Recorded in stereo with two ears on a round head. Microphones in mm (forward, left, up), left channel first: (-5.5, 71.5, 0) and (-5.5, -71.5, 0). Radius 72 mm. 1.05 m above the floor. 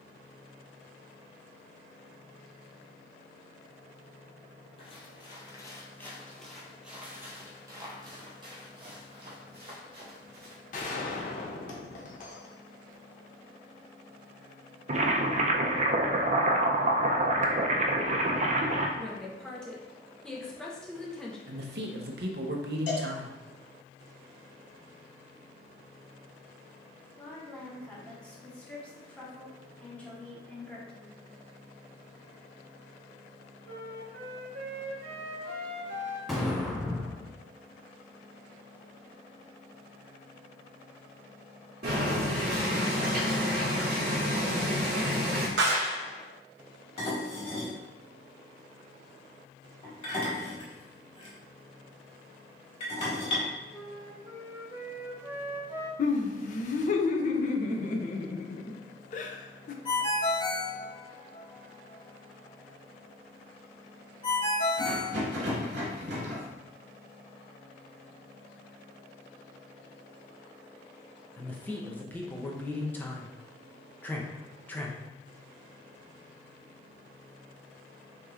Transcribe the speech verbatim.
People were beating time. Lord lamb cutlets with strips of truffle, anchovy, and gherkin. And the feet of the people were beating time. Tramp, tramp.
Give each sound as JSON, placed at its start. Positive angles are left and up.
{"t": 4.8, "sound": "footsteps", "side_deg": 35, "distance_m": 1.2}
{"t": 10.7, "sound": "a gunshot", "side_deg": 50, "distance_m": 0.9}
{"t": 14.9, "sound": "boiling", "side_deg": -45, "distance_m": 0.5}
{"t": 19.0, "sound": "a woman speaking", "side_deg": 5, "distance_m": 0.9}
{"t": 21.5, "sound": "a man speaking", "side_deg": -65, "distance_m": 0.7}
{"t": 22.9, "sound": "a cowbell", "side_deg": 80, "distance_m": 2.5}
{"t": 27.2, "sound": "a woman speaking", "side_deg": 10, "distance_m": 1.3}
{"t": 33.6, "sound": "a flute", "side_deg": -80, "distance_m": 1.9}
{"t": 36.3, "sound": "an explosion", "side_deg": 0, "distance_m": 1.4}
{"t": 41.8, "sound": "boiling", "side_deg": -65, "distance_m": 2.0}
{"t": 45.6, "sound": "a clap", "side_deg": -75, "distance_m": 0.9}
{"t": 47.0, "sound": "dishes clattering", "side_deg": 35, "distance_m": 1.6}
{"t": 53.7, "sound": "a flute", "side_deg": -15, "distance_m": 0.8}
{"t": 56.0, "sound": "laughter", "side_deg": 50, "distance_m": 0.6}
{"t": 59.9, "sound": "a ringtone", "side_deg": 30, "distance_m": 1.0}
{"t": 64.8, "sound": "a rattle", "side_deg": -80, "distance_m": 2.0}
{"t": 71.4, "sound": "a man speaking", "side_deg": 10, "distance_m": 0.6}